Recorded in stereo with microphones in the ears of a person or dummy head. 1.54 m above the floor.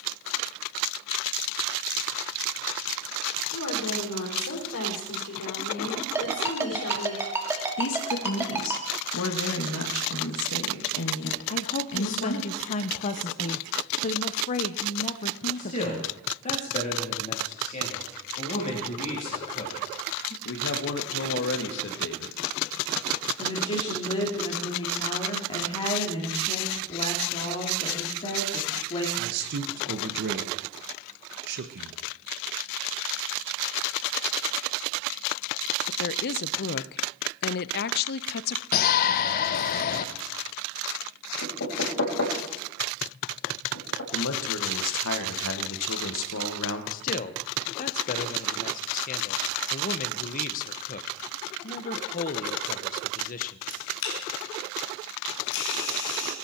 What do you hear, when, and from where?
3.5 s a woman speaking: 80° left, 5 m
6.2 s a ringtone: 15° right (ahead or behind), 2 m
7.8 s a woman speaking: 70° left (ahead or behind), 2 m
11.5 s a woman speaking: 40° left (ahead or behind), 0.7 m
15.6 s a man speaking: 35° left (ahead or behind), 4 m
20.4 s a man speaking: 65° left (ahead or behind), 1.7 m
23.4 s a woman speaking: 30° left (ahead or behind), 3 m
29.2 s a man speaking: 55° right (ahead or behind), 1.2 m
35.9 s a woman speaking: 55° left (ahead or behind), 0.6 m
38.7 s a shout: 50° left (ahead or behind), 0.9 m
41.4 s knocking: 75° left (ahead or behind), 5.5 m
44.1 s a man speaking: 75° left (ahead or behind), 1.9 m
46.9 s a man speaking: 40° left (ahead or behind), 1.1 m
53.7 s a camera shutter: 60° left (ahead or behind), 2.5 m